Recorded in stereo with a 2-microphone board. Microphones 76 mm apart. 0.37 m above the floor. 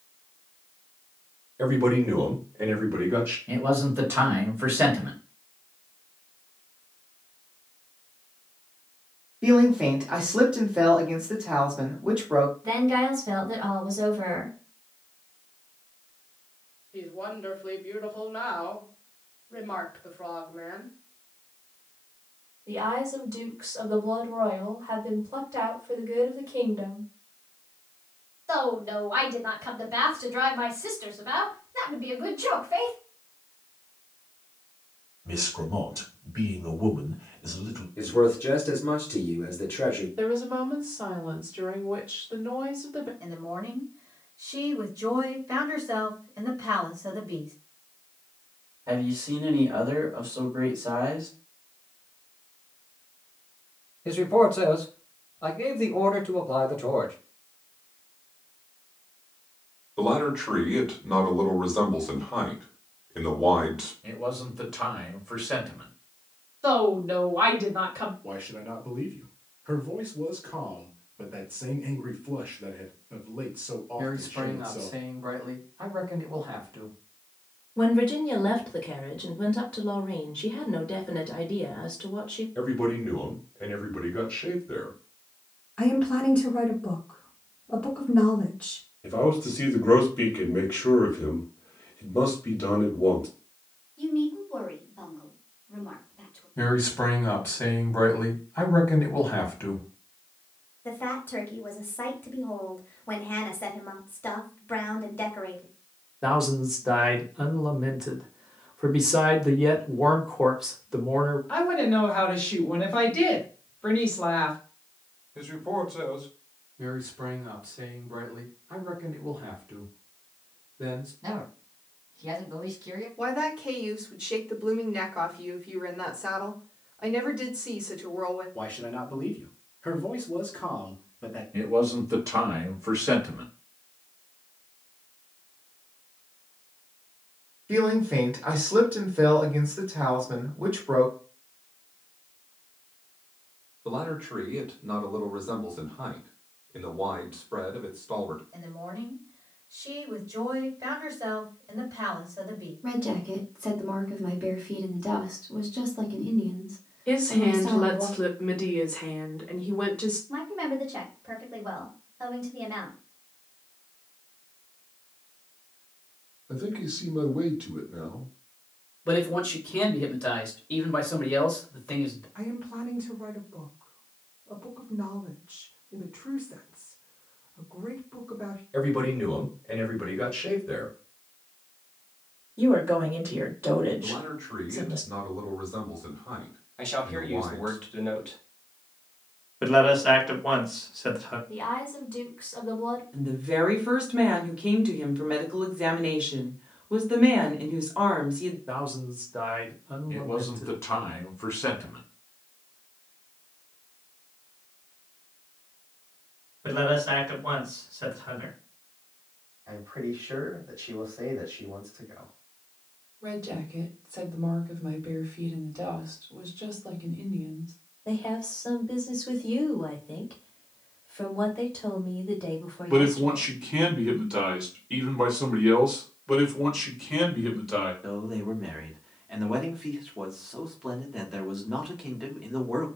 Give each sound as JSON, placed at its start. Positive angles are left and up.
{"t": 1.6, "sound": "a man speaking", "side_deg": -30, "distance_m": 1.0}
{"t": 3.5, "sound": "a man speaking", "side_deg": -30, "distance_m": 1.3}
{"t": 9.4, "sound": "a man speaking", "side_deg": -10, "distance_m": 0.9}
{"t": 12.6, "sound": "a woman speaking", "side_deg": -50, "distance_m": 2.0}
{"t": 16.9, "sound": "a woman speaking", "side_deg": 20, "distance_m": 1.2}
{"t": 22.7, "sound": "a woman speaking", "side_deg": -50, "distance_m": 1.8}
{"t": 28.5, "sound": "a woman speaking", "side_deg": -40, "distance_m": 2.0}
{"t": 35.2, "sound": "a man speaking", "side_deg": -45, "distance_m": 2.0}
{"t": 38.0, "sound": "a man speaking", "side_deg": 25, "distance_m": 1.4}
{"t": 40.2, "sound": "a woman speaking", "side_deg": -20, "distance_m": 1.5}
{"t": 43.2, "sound": "a woman speaking", "side_deg": -50, "distance_m": 1.3}
{"t": 48.9, "sound": "a man speaking", "side_deg": -50, "distance_m": 1.6}
{"t": 54.0, "sound": "a man speaking", "side_deg": 15, "distance_m": 1.0}
{"t": 60.0, "sound": "a man speaking", "side_deg": -5, "distance_m": 1.4}
{"t": 64.0, "sound": "a man speaking", "side_deg": -5, "distance_m": 1.5}
{"t": 66.6, "sound": "a woman speaking", "side_deg": -45, "distance_m": 1.6}
{"t": 68.2, "sound": "a man speaking", "side_deg": -20, "distance_m": 1.1}
{"t": 74.0, "sound": "a man speaking", "side_deg": -55, "distance_m": 1.4}
{"t": 77.8, "sound": "a woman speaking", "side_deg": 20, "distance_m": 0.8}
{"t": 82.5, "sound": "a man speaking", "side_deg": 15, "distance_m": 1.3}
{"t": 85.8, "sound": "a woman speaking", "side_deg": 20, "distance_m": 1.3}
{"t": 89.0, "sound": "a man speaking", "side_deg": 25, "distance_m": 0.9}
{"t": 94.0, "sound": "a woman speaking", "side_deg": 10, "distance_m": 1.3}
{"t": 96.6, "sound": "a man speaking", "side_deg": 25, "distance_m": 1.0}
{"t": 100.8, "sound": "a woman speaking", "side_deg": 30, "distance_m": 0.9}
{"t": 106.2, "sound": "a man speaking", "side_deg": -5, "distance_m": 0.9}
{"t": 111.5, "sound": "a woman speaking", "side_deg": 15, "distance_m": 1.2}
{"t": 115.3, "sound": "a man speaking", "side_deg": -5, "distance_m": 1.0}
{"t": 116.8, "sound": "a man speaking", "side_deg": -30, "distance_m": 1.5}
{"t": 121.2, "sound": "a man speaking", "side_deg": -50, "distance_m": 2.0}
{"t": 123.2, "sound": "a woman speaking", "side_deg": -10, "distance_m": 1.1}
{"t": 128.6, "sound": "a man speaking", "side_deg": 15, "distance_m": 1.4}
{"t": 131.5, "sound": "a man speaking", "side_deg": -45, "distance_m": 1.5}
{"t": 137.7, "sound": "a man speaking", "side_deg": -25, "distance_m": 1.1}
{"t": 143.8, "sound": "a man speaking", "side_deg": -20, "distance_m": 1.1}
{"t": 148.5, "sound": "a woman speaking", "side_deg": -50, "distance_m": 2.0}
{"t": 152.8, "sound": "a woman speaking", "side_deg": -25, "distance_m": 1.0}
{"t": 157.1, "sound": "a woman speaking", "side_deg": 15, "distance_m": 1.0}
{"t": 160.3, "sound": "a woman speaking", "side_deg": -40, "distance_m": 1.1}
{"t": 166.5, "sound": "a man speaking", "side_deg": -15, "distance_m": 1.2}
{"t": 169.1, "sound": "a man speaking", "side_deg": 20, "distance_m": 0.9}
{"t": 172.3, "sound": "a woman speaking", "side_deg": -20, "distance_m": 1.0}
{"t": 178.7, "sound": "a man speaking", "side_deg": 10, "distance_m": 1.6}
{"t": 182.6, "sound": "a woman speaking", "side_deg": -35, "distance_m": 1.5}
{"t": 184.0, "sound": "a man speaking", "side_deg": -45, "distance_m": 2.0}
{"t": 186.8, "sound": "a man speaking", "side_deg": 10, "distance_m": 1.2}
{"t": 189.6, "sound": "a man speaking", "side_deg": 0, "distance_m": 0.8}
{"t": 191.5, "sound": "a woman speaking", "side_deg": 20, "distance_m": 1.2}
{"t": 193.1, "sound": "a woman speaking", "side_deg": -15, "distance_m": 0.9}
{"t": 198.7, "sound": "a man speaking", "side_deg": -20, "distance_m": 0.8}
{"t": 200.1, "sound": "a man speaking", "side_deg": 35, "distance_m": 1.0}
{"t": 206.6, "sound": "a man speaking", "side_deg": -50, "distance_m": 2.0}
{"t": 209.7, "sound": "a man speaking", "side_deg": -50, "distance_m": 1.9}
{"t": 213.2, "sound": "a woman speaking", "side_deg": -50, "distance_m": 1.6}
{"t": 218.1, "sound": "a woman speaking", "side_deg": 20, "distance_m": 1.0}
{"t": 222.9, "sound": "a man speaking", "side_deg": -10, "distance_m": 0.9}
{"t": 226.3, "sound": "a man speaking", "side_deg": 0, "distance_m": 1.2}
{"t": 228.0, "sound": "a man speaking", "side_deg": -5, "distance_m": 0.8}